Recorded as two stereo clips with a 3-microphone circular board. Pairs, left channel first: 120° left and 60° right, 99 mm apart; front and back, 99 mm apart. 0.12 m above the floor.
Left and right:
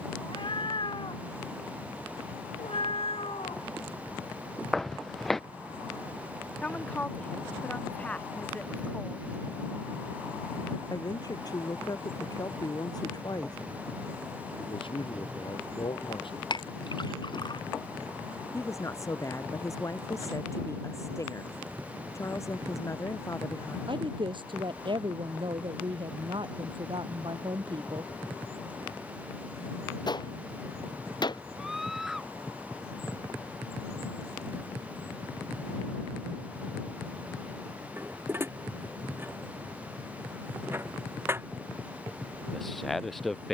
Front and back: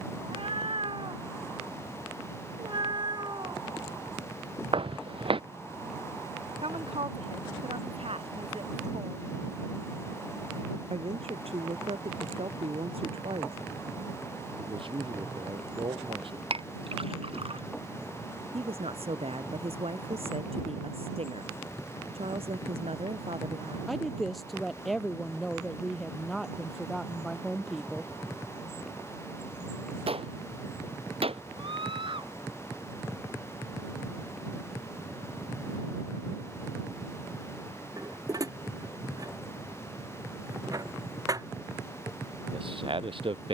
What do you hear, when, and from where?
0.2 s a cat meowing: 155° left; by 3.6 s 135° left
4.7 s footsteps: 155° right
6.6 s a woman speaking: 165° right
10.9 s a woman speaking: 170° left
14.6 s a man speaking: 150° left
16.5 s a clink: 160° left
18.5 s a woman speaking: straight behind
23.9 s a woman speaking: 90° right
30.1 s a gunshot: 165° left
31.6 s a scream: 150° right
38.0 s dishes clattering: 125° right
42.5 s a man speaking: 150° right